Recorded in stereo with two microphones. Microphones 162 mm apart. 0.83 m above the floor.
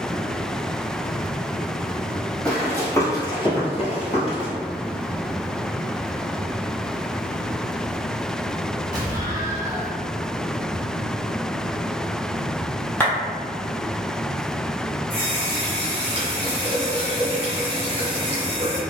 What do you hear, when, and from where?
2.5 s running footsteps: 10° left (ahead or behind), 1.9 m; by 4.5 s 35° left (ahead or behind), 1.5 m
8.9 s an explosion: 20° right (ahead or behind), 0.9 m
13.0 s a clap: 10° left (ahead or behind), 1.1 m
15.1 s a running tap: 30° right (ahead or behind), 1.5 m